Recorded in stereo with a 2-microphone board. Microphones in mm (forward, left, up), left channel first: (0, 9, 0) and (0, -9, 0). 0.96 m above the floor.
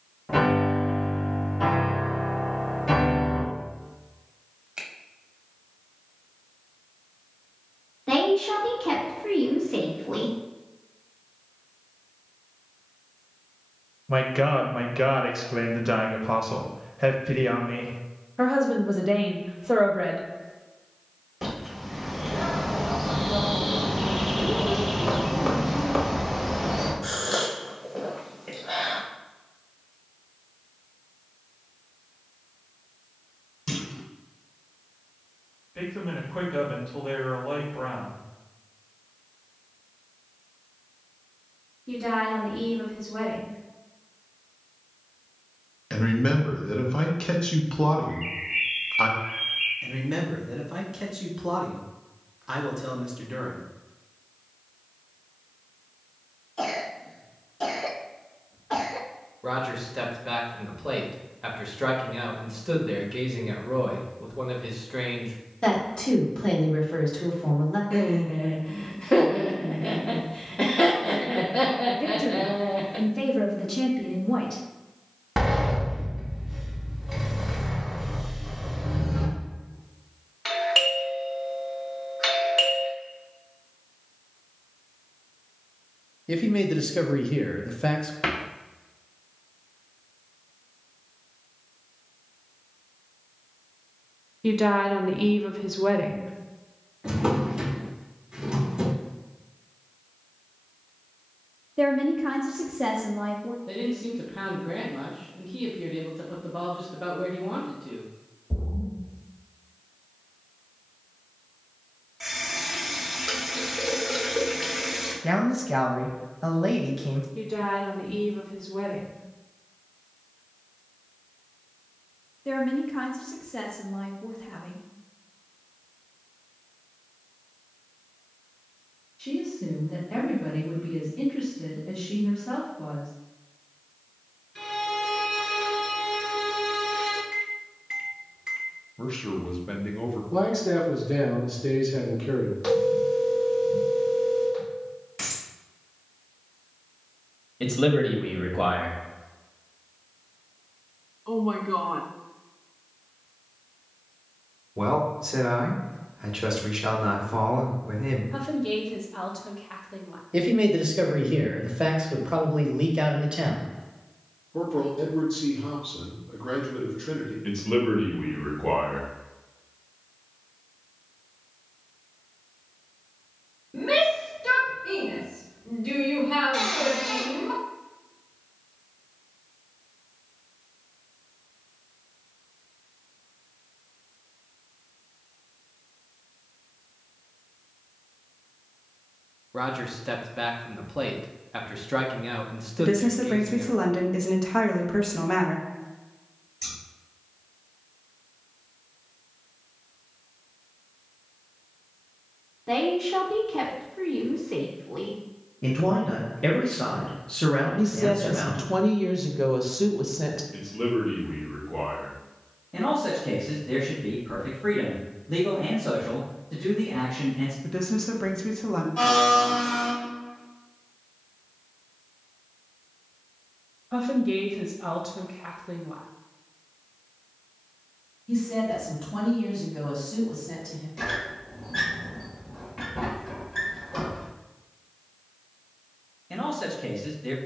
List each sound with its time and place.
0.3 s a piano: 20° left (ahead or behind), 0.9 m
4.8 s a finger snap: 60° right (ahead or behind), 0.8 m
8.1 s a woman speaking: 45° left (ahead or behind), 1.5 m
14.1 s a man speaking: 20° right (ahead or behind), 0.7 m
18.4 s a woman speaking: 25° right (ahead or behind), 0.9 m
21.4 s a bird: 10° right (ahead or behind), 1.2 m
27.0 s a gasp: 10° left (ahead or behind), 1.7 m
33.7 s a clunk: 30° left (ahead or behind), 0.7 m
35.8 s a man speaking: 65° left (ahead or behind), 1.7 m
41.9 s a woman speaking: 45° left (ahead or behind), 2 m
45.9 s a man speaking: 65° left (ahead or behind), 0.8 m
48.1 s a bird: 5° right (ahead or behind), 1.3 m
49.8 s a man speaking: 30° right (ahead or behind), 1.0 m
56.6 s a cough: 45° left (ahead or behind), 1.5 m
59.4 s a man speaking: 15° right (ahead or behind), 1.1 m
65.6 s a woman speaking: 65° left (ahead or behind), 1.2 m
67.9 s laughter: 75° left (ahead or behind), 1.1 m
72.0 s a woman speaking: 25° left (ahead or behind), 1.1 m
75.4 s a sliding door: 5° right (ahead or behind), 1.0 m
80.5 s a doorbell: 10° left (ahead or behind), 0.9 m
86.3 s a man speaking: 50° left (ahead or behind), 0.5 m
88.2 s a cupboard door: 45° left (ahead or behind), 0.5 m
94.4 s a woman speaking: 10° right (ahead or behind), 0.6 m
97.0 s a drawer: 55° right (ahead or behind), 0.7 m
101.8 s a woman speaking: 35° right (ahead or behind), 0.5 m
103.7 s a man speaking: centre (ahead or behind), 0.7 m
108.5 s a splash: 45° left (ahead or behind), 1.8 m
112.2 s a running tap: centre (ahead or behind), 1.1 m
115.2 s a man speaking: 5° right (ahead or behind), 0.8 m
117.3 s a woman speaking: 35° left (ahead or behind), 1.4 m
122.5 s a woman speaking: 65° left (ahead or behind), 0.9 m
129.2 s a woman speaking: 50° left (ahead or behind), 1.0 m
134.6 s a violin: 30° left (ahead or behind), 1.4 m
137.3 s a microwave: 55° right (ahead or behind), 0.5 m
139.0 s a man speaking: 65° left (ahead or behind), 0.7 m
140.3 s a man speaking: 25° left (ahead or behind), 0.8 m
142.6 s a phone ringing: 40° left (ahead or behind), 1.9 m
145.2 s a dropped coin: 20° left (ahead or behind), 1.9 m
147.6 s a man speaking: 35° left (ahead or behind), 0.9 m
151.3 s a woman speaking: 35° left (ahead or behind), 0.7 m
154.8 s a man speaking: 35° right (ahead or behind), 0.8 m
158.3 s a woman speaking: 30° left (ahead or behind), 0.8 m
160.3 s a man speaking: 75° right (ahead or behind), 0.8 m
164.5 s a man speaking: 50° left (ahead or behind), 1.5 m
167.4 s a man speaking: 40° left (ahead or behind), 1.1 m
173.7 s a shout: 60° left (ahead or behind), 1.2 m
176.5 s a cupboard door: 35° left (ahead or behind), 0.8 m
189.5 s a man speaking: 15° right (ahead or behind), 0.6 m
192.8 s a woman speaking: 25° left (ahead or behind), 0.7 m
196.6 s scissors: 35° left (ahead or behind), 1.6 m
202.7 s a woman speaking: 15° left (ahead or behind), 0.6 m
205.6 s a man speaking: 55° left (ahead or behind), 0.6 m
207.8 s a woman speaking: 15° right (ahead or behind), 0.6 m
210.5 s a man speaking: 5° left (ahead or behind), 1.1 m
212.7 s a man speaking: 35° left (ahead or behind), 1.3 m
217.6 s a woman speaking: 35° left (ahead or behind), 0.7 m
219.0 s a blender: 70° left (ahead or behind), 1.6 m
223.9 s a woman speaking: 15° right (ahead or behind), 0.7 m
228.3 s a woman speaking: 65° left (ahead or behind), 1.6 m
231.0 s a squeak: 35° left (ahead or behind), 1.6 m
236.3 s a man speaking: 35° left (ahead or behind), 1.1 m